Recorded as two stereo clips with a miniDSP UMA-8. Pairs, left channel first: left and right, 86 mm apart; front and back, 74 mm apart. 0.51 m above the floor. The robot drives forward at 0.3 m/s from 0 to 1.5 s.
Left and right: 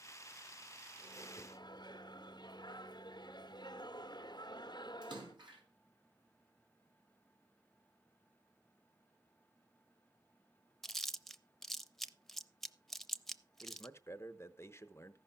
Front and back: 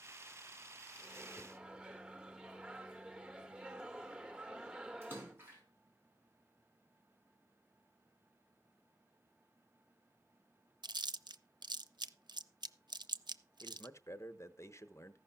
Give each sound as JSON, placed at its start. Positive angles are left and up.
{"t": 1.0, "sound": "a microwave", "azimuth_deg": 95, "distance_m": 1.0}
{"t": 5.0, "sound": "a splash", "azimuth_deg": -120, "distance_m": 4.0}
{"t": 10.8, "sound": "chewing", "azimuth_deg": 175, "distance_m": 0.5}
{"t": 13.6, "sound": "a man speaking", "azimuth_deg": 40, "distance_m": 1.0}